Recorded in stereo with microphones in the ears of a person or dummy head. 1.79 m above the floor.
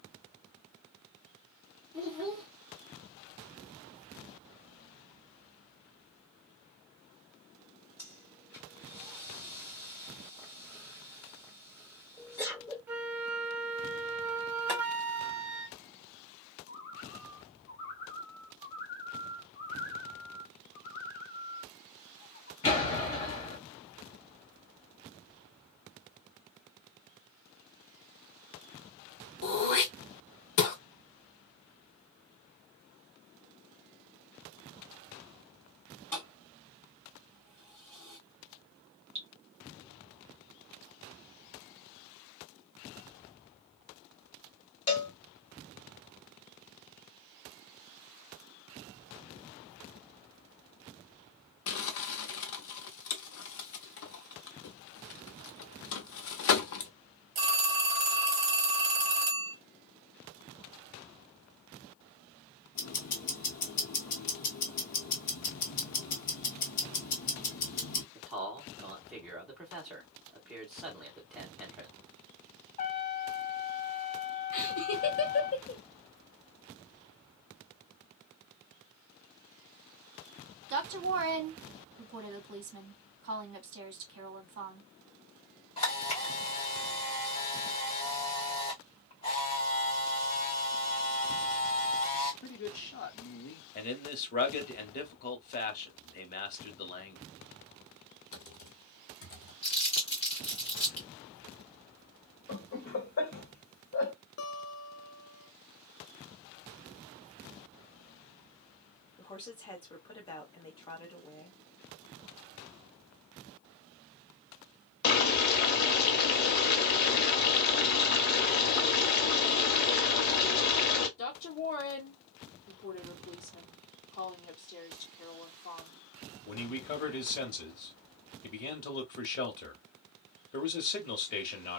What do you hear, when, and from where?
1.9 s a child speaking: 10° right (ahead or behind), 0.9 m
8.0 s breathing: 20° left (ahead or behind), 1.5 m
12.9 s a flute: 10° right (ahead or behind), 0.9 m
14.7 s boiling: 25° right (ahead or behind), 1.1 m
16.7 s a bird: 55° left (ahead or behind), 0.9 m
22.6 s a door slam: 40° left (ahead or behind), 2.0 m
29.4 s throat clearing: 65° left (ahead or behind), 1.2 m
36.1 s a thud: 15° left (ahead or behind), 1.5 m
39.1 s dripping: 35° right (ahead or behind), 0.9 m
44.9 s a cowbell: 40° left (ahead or behind), 1.1 m
51.7 s crumpling: 70° left (ahead or behind), 0.7 m
57.4 s a phone ringing: 35° right (ahead or behind), 0.9 m
62.8 s ticking: 55° left (ahead or behind), 0.9 m
68.1 s a man speaking: centre (ahead or behind), 0.9 m
72.8 s a trumpet: 40° left (ahead or behind), 0.5 m
74.5 s laughter: 45° left (ahead or behind), 0.5 m
80.7 s a woman speaking: 60° right (ahead or behind), 0.8 m
85.8 s a camera shutter: 35° left (ahead or behind), 1.7 m
92.4 s a man speaking: 60° left (ahead or behind), 1.0 m
93.8 s a man speaking: 45° left (ahead or behind), 0.9 m
98.3 s typing on a keyboard: 45° left (ahead or behind), 1.4 m
99.6 s crumpling: 30° left (ahead or behind), 1.2 m
102.5 s laughter: 55° left (ahead or behind), 1.2 m
104.4 s a guitar: 65° left (ahead or behind), 0.7 m
109.2 s a woman speaking: 30° left (ahead or behind), 1.2 m
115.0 s boiling: 50° left (ahead or behind), 0.9 m
121.2 s a woman speaking: 60° left (ahead or behind), 0.9 m
126.5 s a man speaking: 45° left (ahead or behind), 0.9 m